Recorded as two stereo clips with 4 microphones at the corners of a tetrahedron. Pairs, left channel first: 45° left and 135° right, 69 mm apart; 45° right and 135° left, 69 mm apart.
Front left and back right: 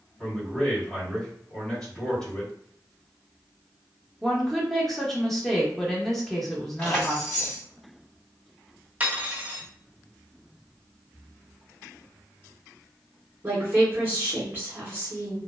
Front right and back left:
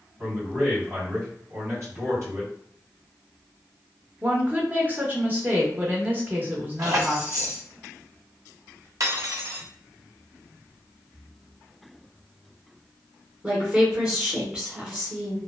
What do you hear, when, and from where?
0.2 s a man speaking: 110° left, 1.8 m
4.2 s a woman speaking: 130° left, 0.8 m
6.8 s keys jangling: 115° left, 1.5 m
9.0 s cutlery clinking: 160° left, 0.6 m
13.4 s a woman speaking: 160° right, 1.4 m